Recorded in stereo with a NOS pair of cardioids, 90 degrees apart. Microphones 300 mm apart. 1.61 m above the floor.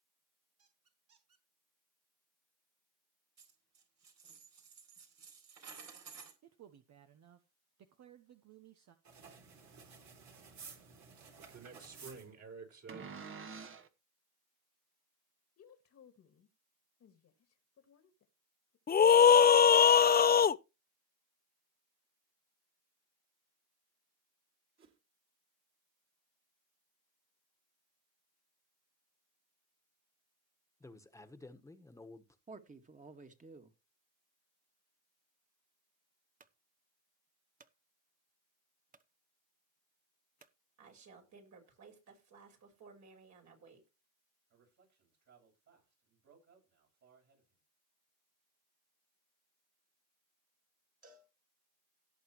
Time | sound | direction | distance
0.6 | a squeak | 55° right | 4 m
3.4 | a dropped coin | 65° right | 4 m
6.4 | a man speaking | 65° right | 1.1 m
9.1 | writing | 70° right | 3.5 m
11.5 | a man speaking | 55° right | 5.5 m
12.9 | a cupboard door | 45° right | 1.5 m
15.6 | a woman speaking | 60° left | 1.8 m
18.9 | a scream | 30° left | 0.7 m
24.8 | a whoosh | 45° right | 3 m
30.8 | a man speaking | 10° left | 1.5 m
32.5 | a man speaking | 25° right | 2 m
36.4 | a clunk | 25° right | 1.0 m
40.8 | a woman speaking | 65° right | 6 m
44.5 | a man speaking | 65° right | 9.5 m
51.0 | a cowbell | 55° right | 5 m